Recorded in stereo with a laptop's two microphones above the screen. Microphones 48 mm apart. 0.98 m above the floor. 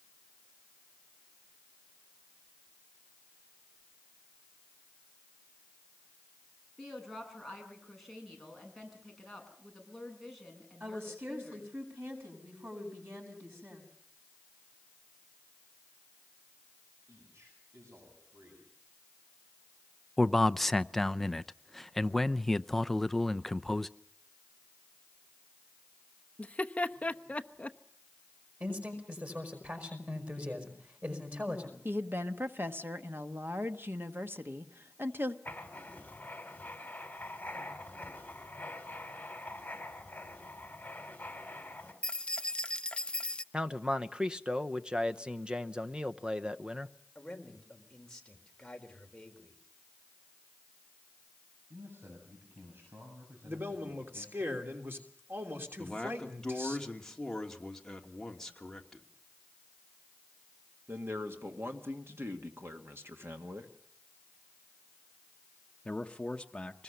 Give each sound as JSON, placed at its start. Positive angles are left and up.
{"t": 6.8, "sound": "a woman speaking", "side_deg": 5, "distance_m": 8.0}
{"t": 10.8, "sound": "a woman speaking", "side_deg": -55, "distance_m": 5.5}
{"t": 17.1, "sound": "a man speaking", "side_deg": -80, "distance_m": 7.0}
{"t": 20.2, "sound": "a man speaking", "side_deg": 5, "distance_m": 0.6}
{"t": 26.4, "sound": "laughter", "side_deg": 30, "distance_m": 1.0}
{"t": 28.6, "sound": "a man speaking", "side_deg": -40, "distance_m": 5.0}
{"t": 31.9, "sound": "a woman speaking", "side_deg": -50, "distance_m": 1.1}
{"t": 35.5, "sound": "writing", "side_deg": 30, "distance_m": 5.0}
{"t": 42.0, "sound": "keys jangling", "side_deg": 25, "distance_m": 0.7}
{"t": 43.5, "sound": "a man speaking", "side_deg": -15, "distance_m": 0.8}
{"t": 47.1, "sound": "a man speaking", "side_deg": 15, "distance_m": 4.0}
{"t": 51.7, "sound": "a man speaking", "side_deg": -50, "distance_m": 7.0}
{"t": 53.4, "sound": "a man speaking", "side_deg": -55, "distance_m": 3.0}
{"t": 55.8, "sound": "a man speaking", "side_deg": 15, "distance_m": 2.5}
{"t": 60.9, "sound": "a man speaking", "side_deg": -60, "distance_m": 1.8}
{"t": 65.8, "sound": "a man speaking", "side_deg": 20, "distance_m": 0.7}